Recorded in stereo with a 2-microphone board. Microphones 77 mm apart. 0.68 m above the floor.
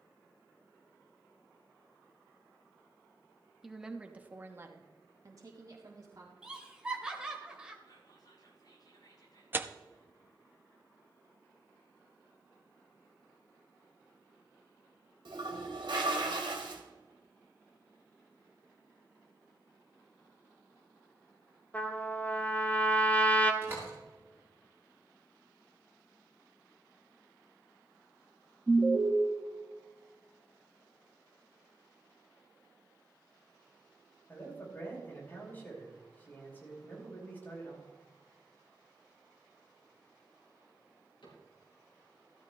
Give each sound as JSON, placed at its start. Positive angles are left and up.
{"t": 3.6, "sound": "a woman speaking", "side_deg": 0, "distance_m": 1.2}
{"t": 6.4, "sound": "laughter", "side_deg": -10, "distance_m": 2.0}
{"t": 7.9, "sound": "whispering", "side_deg": 55, "distance_m": 6.5}
{"t": 9.5, "sound": "tearing paper", "side_deg": -25, "distance_m": 0.6}
{"t": 15.2, "sound": "a toilet flushing", "side_deg": -80, "distance_m": 2.0}
{"t": 21.7, "sound": "a trumpet", "side_deg": 20, "distance_m": 1.3}
{"t": 23.6, "sound": "a door slam", "side_deg": -25, "distance_m": 6.5}
{"t": 28.7, "sound": "an alarm", "side_deg": 0, "distance_m": 1.9}
{"t": 34.3, "sound": "a man speaking", "side_deg": 25, "distance_m": 4.5}
{"t": 41.2, "sound": "a cupboard door", "side_deg": 85, "distance_m": 5.0}